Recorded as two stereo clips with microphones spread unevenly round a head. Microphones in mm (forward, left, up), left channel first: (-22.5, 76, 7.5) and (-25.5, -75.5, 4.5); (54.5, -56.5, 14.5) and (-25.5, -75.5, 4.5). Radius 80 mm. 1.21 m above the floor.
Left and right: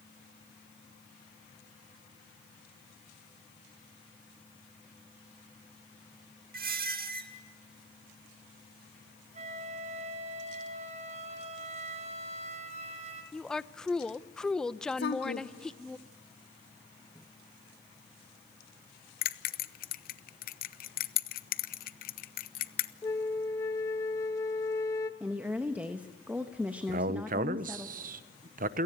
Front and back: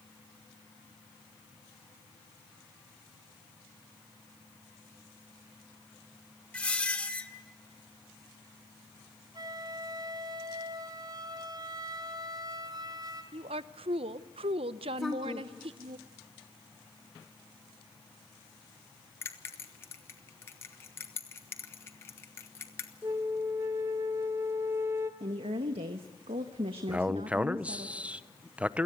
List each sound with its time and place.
6.5 s a squeak: 60° right, 1.4 m
9.3 s a flute: 130° right, 3 m
13.3 s a woman speaking: 175° left, 0.6 m
15.0 s a woman speaking: 100° left, 1.7 m
19.2 s a bell: 80° left, 0.8 m
23.0 s a flute: 145° left, 0.9 m
25.2 s a woman speaking: 170° right, 1.1 m
26.9 s a man speaking: 100° right, 0.9 m